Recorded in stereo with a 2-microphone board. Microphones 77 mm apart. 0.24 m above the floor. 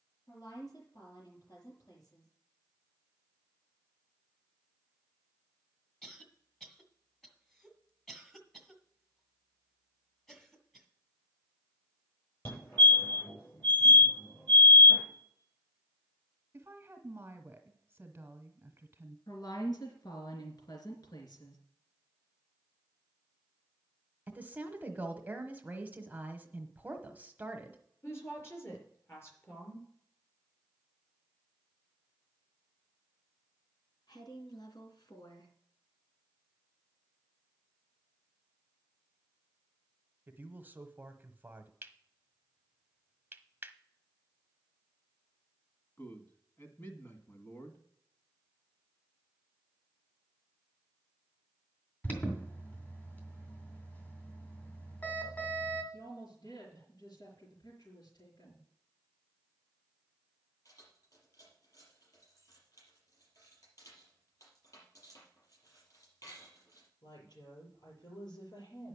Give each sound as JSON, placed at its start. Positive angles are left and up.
{"t": 0.3, "sound": "a woman speaking", "side_deg": 50, "distance_m": 6.5}
{"t": 6.0, "sound": "a cough", "side_deg": 5, "distance_m": 1.9}
{"t": 12.4, "sound": "a fire alarm", "side_deg": 30, "distance_m": 8.5}
{"t": 16.5, "sound": "a woman speaking", "side_deg": -30, "distance_m": 1.2}
{"t": 19.3, "sound": "a woman speaking", "side_deg": 60, "distance_m": 3.0}
{"t": 24.3, "sound": "a woman speaking", "side_deg": -20, "distance_m": 1.1}
{"t": 28.0, "sound": "a woman speaking", "side_deg": 35, "distance_m": 5.0}
{"t": 34.1, "sound": "a woman speaking", "side_deg": 65, "distance_m": 2.5}
{"t": 40.3, "sound": "a man speaking", "side_deg": -25, "distance_m": 1.1}
{"t": 41.8, "sound": "cutlery clinking", "side_deg": -30, "distance_m": 0.8}
{"t": 46.0, "sound": "a man speaking", "side_deg": 30, "distance_m": 1.8}
{"t": 52.0, "sound": "an alarm", "side_deg": 20, "distance_m": 2.5}
{"t": 55.9, "sound": "a woman speaking", "side_deg": 65, "distance_m": 4.5}
{"t": 60.6, "sound": "keys jangling", "side_deg": 50, "distance_m": 5.5}
{"t": 67.0, "sound": "a woman speaking", "side_deg": 65, "distance_m": 5.5}